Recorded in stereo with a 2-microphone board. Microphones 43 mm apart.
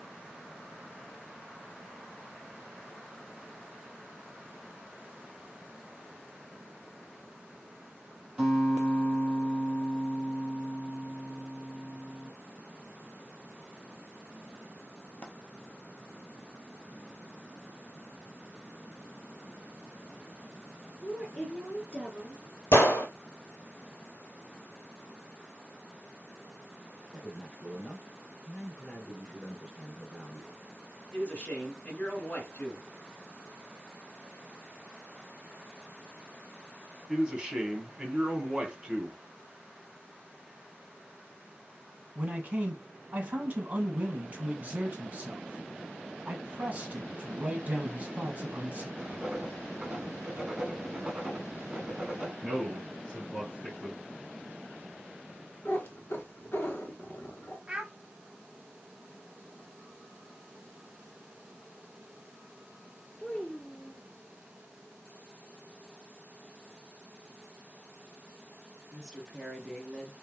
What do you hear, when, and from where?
8.4 s a guitar: 10° right (ahead or behind), 2 m
15.2 s a dropped coin: 30° left (ahead or behind), 0.8 m
21.0 s a woman speaking: 15° right (ahead or behind), 2.5 m
22.7 s a gunshot: 70° left (ahead or behind), 1.1 m
27.1 s a man speaking: 5° left (ahead or behind), 2.5 m
31.1 s a man speaking: 30° left (ahead or behind), 1.4 m
37.1 s a man speaking: 20° right (ahead or behind), 1.0 m
42.1 s a man speaking: 35° right (ahead or behind), 1.1 m
49.0 s writing: 20° right (ahead or behind), 1.1 m
52.4 s a man speaking: 5° right (ahead or behind), 2 m
55.6 s a cat meowing: 55° left (ahead or behind), 1.0 m
57.7 s a child speaking: 20° right (ahead or behind), 0.6 m
63.2 s a child speaking: 25° left (ahead or behind), 2 m
68.9 s a woman speaking: 15° left (ahead or behind), 1.2 m